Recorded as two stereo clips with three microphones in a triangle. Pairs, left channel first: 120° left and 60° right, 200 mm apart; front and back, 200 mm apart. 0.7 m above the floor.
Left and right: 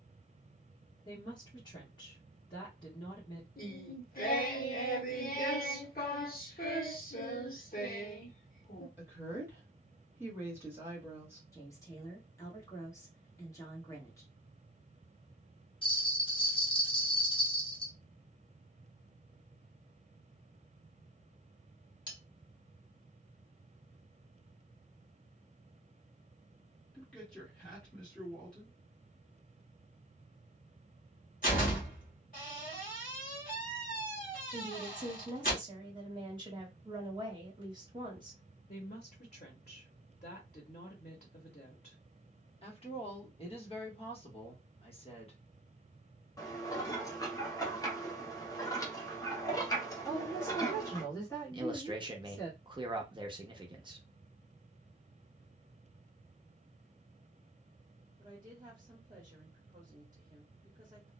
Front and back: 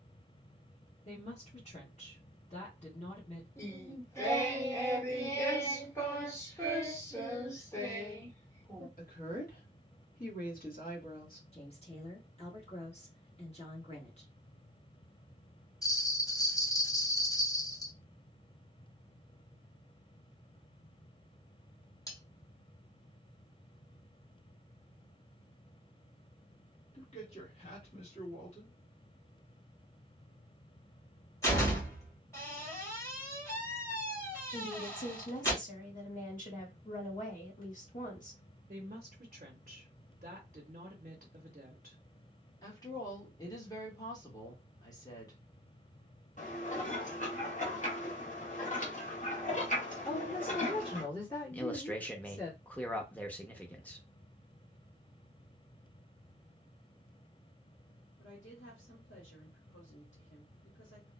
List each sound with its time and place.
1.1 s a woman speaking: 55° left, 1.2 m
3.6 s singing: 75° left, 0.9 m
9.0 s a woman speaking: 15° left, 1.4 m
11.5 s a woman speaking: 50° left, 1.3 m
15.8 s a bell: 65° left, 0.6 m
22.1 s cutlery clinking: 70° left, 1.0 m
26.9 s a man speaking: 35° left, 1.5 m
31.4 s a door slam: 75° left, 1.5 m
34.5 s a woman speaking: 5° right, 1.3 m
38.7 s a woman speaking: 150° left, 0.7 m
42.6 s a woman speaking: 65° left, 1.1 m
46.4 s dishes clattering: 45° left, 0.8 m
50.0 s a woman speaking: 50° left, 1.3 m
51.5 s a man speaking: 70° right, 0.6 m
58.2 s a woman speaking: 10° left, 1.1 m